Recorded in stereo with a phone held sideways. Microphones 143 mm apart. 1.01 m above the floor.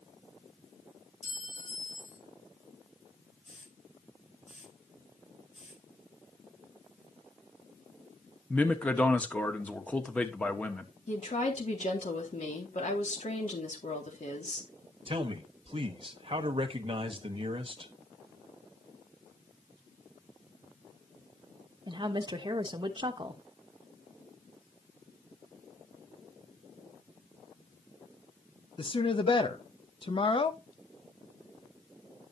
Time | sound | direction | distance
1.2 | a clink | 60° left (ahead or behind) | 6 m
3.4 | a hiss | 55° left (ahead or behind) | 6 m
8.5 | a man speaking | 10° left (ahead or behind) | 1.1 m
11.1 | a woman speaking | 55° left (ahead or behind) | 2 m
15.1 | a man speaking | 40° right (ahead or behind) | 1.1 m
21.9 | a woman speaking | 30° right (ahead or behind) | 0.9 m
28.8 | a woman speaking | 40° left (ahead or behind) | 0.7 m